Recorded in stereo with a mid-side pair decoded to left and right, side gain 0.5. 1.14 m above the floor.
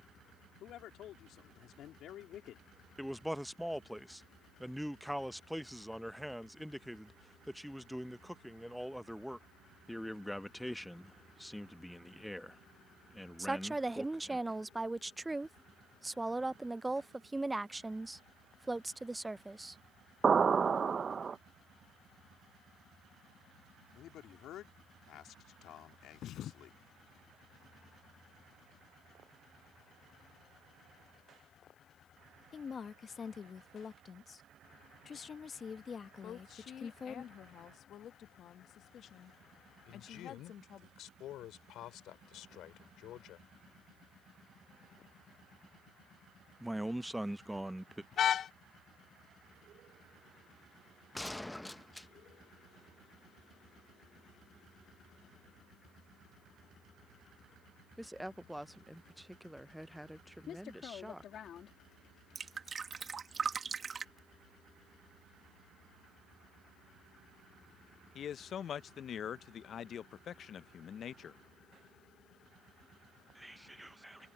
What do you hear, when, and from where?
0.6 s a man speaking: 70° left
3.0 s a man speaking: straight ahead
9.9 s a man speaking: 5° left
13.4 s a woman speaking: 10° right
20.2 s an explosion: 35° right
23.9 s a man speaking: 70° left
26.2 s a thud: 65° left
32.5 s a woman speaking: 40° left
36.2 s a woman speaking: 60° left
39.9 s a man speaking: 70° left
46.6 s a man speaking: 5° right
48.1 s a car horn: 55° left
51.1 s a gunshot: 10° left
58.0 s a woman speaking: straight ahead
60.5 s a woman speaking: 60° left
62.4 s dripping: 35° right
68.2 s a man speaking: 55° left
73.3 s whispering: 5° right